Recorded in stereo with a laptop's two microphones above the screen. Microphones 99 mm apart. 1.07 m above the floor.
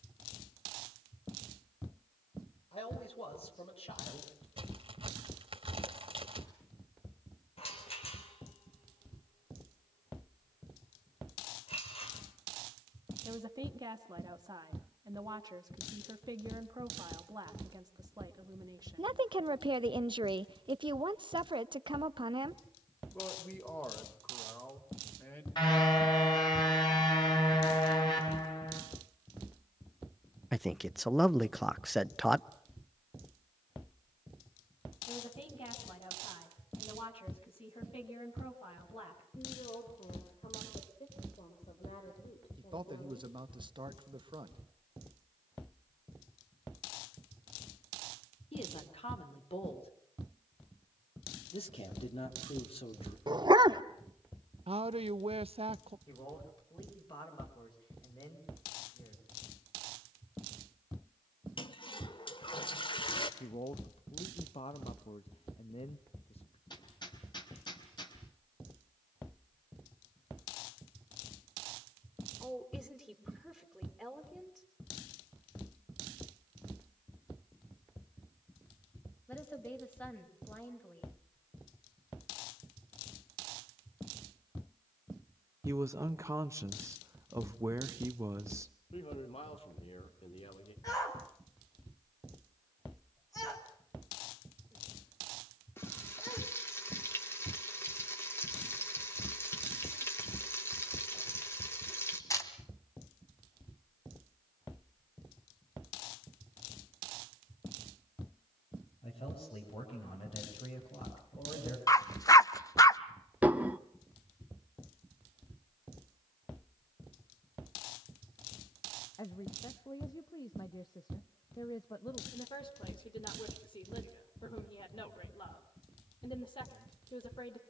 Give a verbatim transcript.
I always was from a child. There was a faint gaslight outside, and the watchers could see her figure and profile black against the slight illumination. Nothing can repair the injury if you once suffer it to come upon him. But we are at the corral, and... I think it's a lovely clock, said Tot. There was a faint gaslight outside, and the watchers could see her figure and profile black. Two-year-old hands come up with thick clumps of matted root. He thought that he was about to start from the front. He is uncommonly bold. This camp did not prove so true. How do you wear sackcloth? He rolled completely bottom upwards and then disappeared. He rolled completely bottom upwards and then disappeared. Oh, isn't he perfectly elegant? Let us obey the sun blindly. He was unconscious of where he was. three hundred miles from here in the Allegheny. I fell asleep working on it at three o'clock, or there... As respectfully as you please, my dear sister. There is but little... In the first place, he did not wish to see Lydia, for whom he had no great love. And in the second, he was afraid to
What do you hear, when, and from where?
2.7 s a man speaking: 75° left (ahead or behind), 6 m
4.6 s a crack: 65° right (ahead or behind), 2.5 m
7.6 s a rattle: 75° left (ahead or behind), 3.5 m
13.2 s a woman speaking: 40° right (ahead or behind), 1.7 m
19.0 s a woman speaking: 55° right (ahead or behind), 0.7 m
23.1 s a man speaking: 20° left (ahead or behind), 4.5 m
25.6 s a car horn: 45° left (ahead or behind), 8.5 m
30.5 s a man speaking: centre (ahead or behind), 0.6 m
35.1 s a woman speaking: 70° left (ahead or behind), 7.5 m
39.4 s a woman speaking: 80° left, 4.5 m
42.6 s a man speaking: 55° right (ahead or behind), 1.4 m
48.5 s a woman speaking: 80° left, 4 m
51.5 s a man speaking: 75° left (ahead or behind), 3.5 m
53.3 s a dog barking: 45° right (ahead or behind), 0.8 m
54.7 s a woman speaking: 75° right (ahead or behind), 0.5 m
56.1 s a man speaking: 50° left (ahead or behind), 5.5 m
61.6 s a toilet flushing: 55° left (ahead or behind), 1.1 m
63.4 s a man speaking: 85° left, 0.9 m
66.7 s hammering: 50° left (ahead or behind), 3.5 m
72.4 s a woman speaking: 5° left (ahead or behind), 4 m
79.3 s a woman speaking: 20° left (ahead or behind), 5 m
85.7 s a man speaking: 30° right (ahead or behind), 0.7 m
88.9 s a man speaking: 80° left, 2.5 m
90.8 s a shout: 35° left (ahead or behind), 6 m
95.8 s frying: 25° left (ahead or behind), 3.5 m
102.3 s a camera shutter: 30° left (ahead or behind), 1.6 m
109.0 s a man speaking: 70° left (ahead or behind), 6 m
111.9 s a dog barking: 35° left (ahead or behind), 0.8 m
113.4 s dishes clattering: 15° right (ahead or behind), 1.3 m
119.2 s a woman speaking: 40° left (ahead or behind), 1.1 m
122.3 s a woman speaking: 55° left (ahead or behind), 4 m